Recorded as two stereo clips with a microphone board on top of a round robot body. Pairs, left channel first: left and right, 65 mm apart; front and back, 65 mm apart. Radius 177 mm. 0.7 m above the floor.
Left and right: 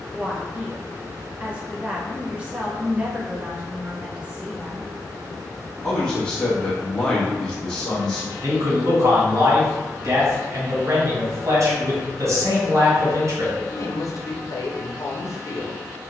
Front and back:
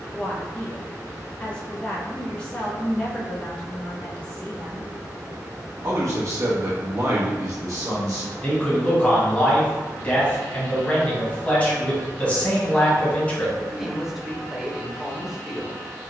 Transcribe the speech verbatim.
Why, Peter, as for that, you yourself never go down to the mermen to see them. Others have said that life is the sun's. They could look on life, death, and the rending of flesh with the same lack of interest. It was to be played in Holmes Field.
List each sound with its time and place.
0.1 s a woman speaking: 45° right, 0.9 m
5.8 s a man speaking: 165° left, 1.0 m
8.4 s a man speaking: 65° right, 1.6 m
13.6 s a woman speaking: 95° left, 0.9 m